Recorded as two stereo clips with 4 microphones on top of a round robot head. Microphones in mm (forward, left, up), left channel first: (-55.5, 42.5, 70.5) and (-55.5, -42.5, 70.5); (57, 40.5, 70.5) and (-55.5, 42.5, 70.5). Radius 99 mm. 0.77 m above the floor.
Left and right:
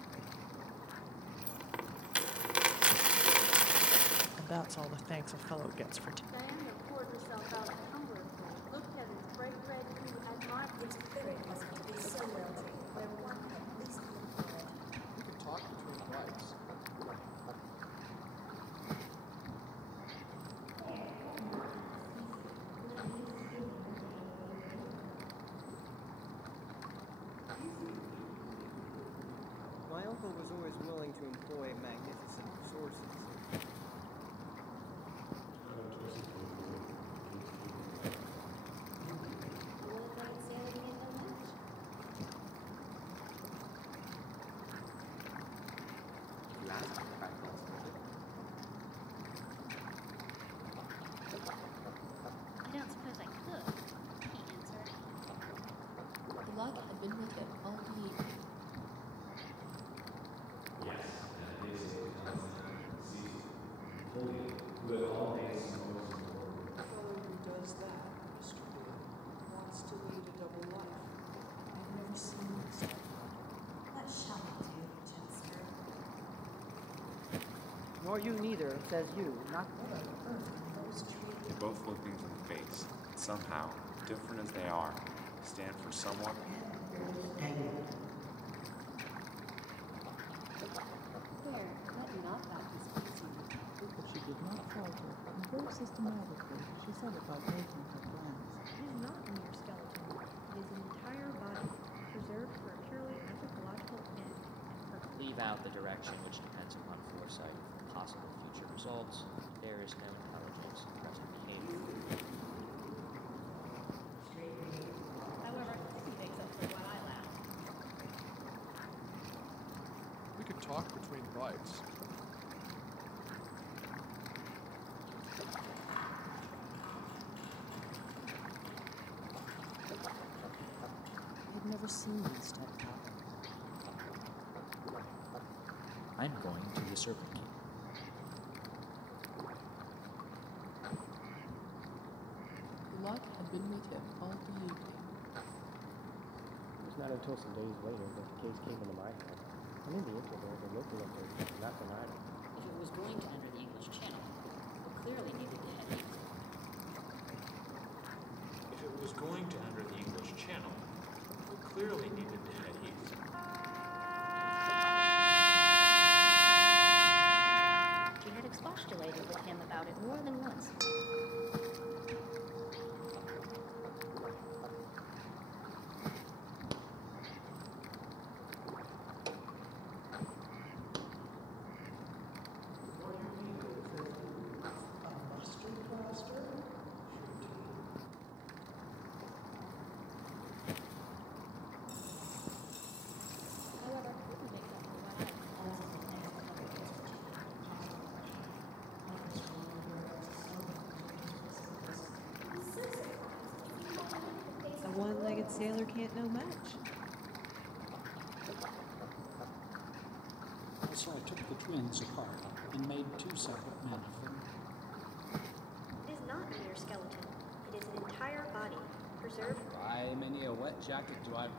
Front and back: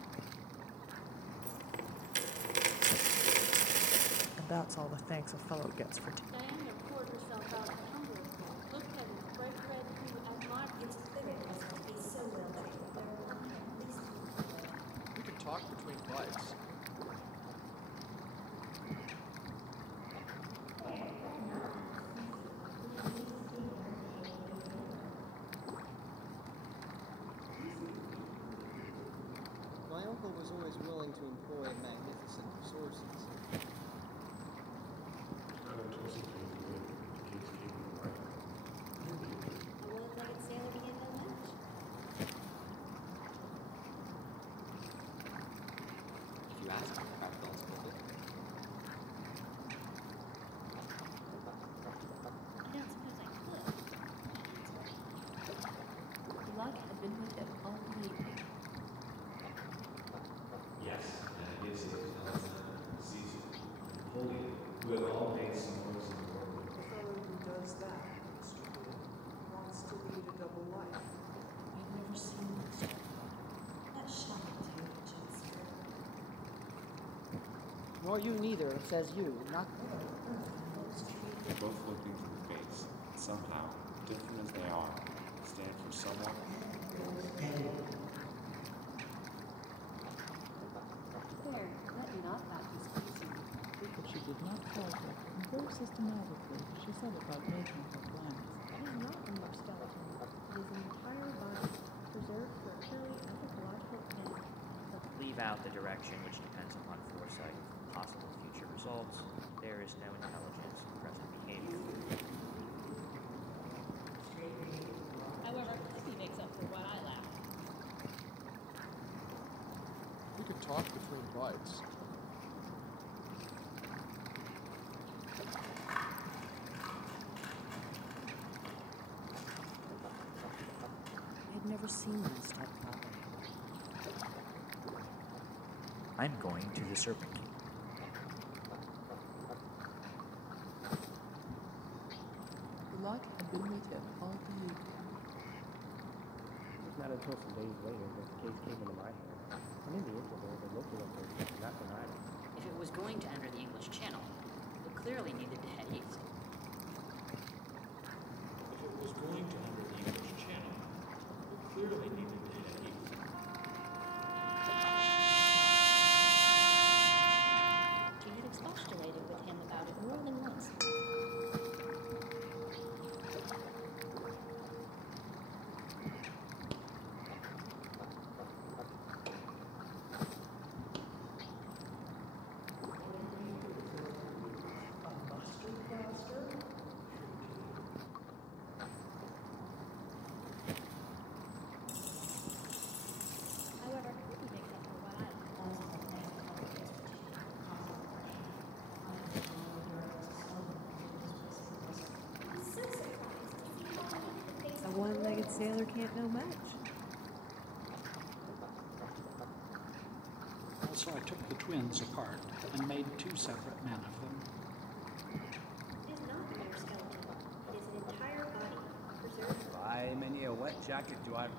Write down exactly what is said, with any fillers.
And that's all the thanks a fellow gets for today. Diana poured herself out a tumbler full, looked at his bright red hue, admired his face. It is so well that there were at least one. We can talk between bites. My uncle was always willing to employ magnificent resources. I don't suppose I could, he answered. The luck had been with him all the evening. Yes, that is a constant season. Fully, with all days and hours in the world. A fellow who does that, Mister Wood, wants to lead a double life. I've never seen this. That shall do, Chester. Nor you neither, says you, not they both look into the face, and somehow, different as they are, stand for someone. There, let not that displease you. Because she did not falter, and very systematically she set about making her plans. It is not a mere skeleton. It is an entire body, preserved for a purely anthropological end. Leave out the direction which depends upon foresight for possible future results. There is no intelligence in present behavior. However, he makes up for what I lack. We could talk between bites. I had never seen these type of. I'm going to the Serpent Keep. Luck had been with him all the evening. It was not until some days later that the case came into my hands. And in the interval, the local authorities not denied it. If it was going to enter the English Channel, it clearly needed to head east. If it was going to enter the English Channel, it clearly needed to head east. She had expostulated with him about it more than once. A one-legged sailor can't know much. Also, I took the twins apart and made two separate men of them. It is not a mere skeleton. It is an entire body, preserved. Why, many a wet jacket do I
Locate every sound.
1.4 s a dropped coin: 165° right, 0.6 m
4.4 s a woman speaking: 5° left, 0.6 m
6.3 s a woman speaking: 135° left, 2.5 m
10.8 s a woman speaking: 145° right, 4.5 m
15.2 s a man speaking: 85° left, 1.4 m
20.8 s a woman speaking: 95° right, 7 m
27.6 s a woman speaking: 160° left, 10 m
29.9 s a man speaking: 140° left, 1.1 m
35.4 s a man speaking: 90° left, 8 m
39.8 s a woman speaking: 50° right, 2 m
46.5 s a man speaking: 25° left, 2.5 m
52.6 s a woman speaking: 175° right, 1.7 m
56.5 s a woman speaking: 105° right, 1.6 m
60.8 s a man speaking: 40° left, 8.5 m
66.8 s a woman speaking: 70° right, 3 m
71.7 s a woman speaking: 145° left, 4 m
73.9 s a woman speaking: 150° left, 7.5 m
78.0 s a man speaking: 25° right, 0.8 m
79.8 s a woman speaking: 125° right, 5 m
81.5 s a man speaking: 175° right, 1.9 m
86.5 s a man speaking: 160° right, 7.5 m
91.4 s a woman speaking: 55° right, 1.9 m
94.0 s a woman speaking: 45° right, 0.8 m
98.7 s a woman speaking: 5° right, 1.2 m
105.1 s a man speaking: 70° right, 1.0 m
111.6 s a woman speaking: straight ahead, 8.5 m
115.4 s a woman speaking: 30° left, 2 m
120.4 s a man speaking: 5° right, 0.6 m
125.5 s scissors: 85° left, 3.5 m
131.5 s a woman speaking: 115° left, 0.6 m
136.2 s a man speaking: 65° left, 0.9 m
142.9 s a woman speaking: 120° left, 1.0 m
146.8 s a man speaking: 110° right, 0.8 m
152.6 s a man speaking: 90° left, 2 m
158.7 s a man speaking: 175° right, 3.5 m
163.3 s a trumpet: 160° right, 0.9 m
168.2 s a woman speaking: 165° right, 1.6 m
170.8 s a bell: 60° right, 1.4 m
176.7 s a rattle: 130° right, 0.6 m
182.9 s a man speaking: 150° right, 8.5 m
185.0 s a woman speaking: 75° right, 4.5 m
191.9 s a dropped coin: 25° left, 5 m
193.8 s a woman speaking: 110° right, 1.4 m
195.4 s a woman speaking: 65° right, 8 m
202.4 s a woman speaking: 40° right, 5 m
204.8 s a woman speaking: 30° left, 0.9 m
210.8 s a man speaking: 100° left, 1.7 m
216.0 s a woman speaking: 175° left, 3 m
219.7 s a man speaking: 115° left, 1.3 m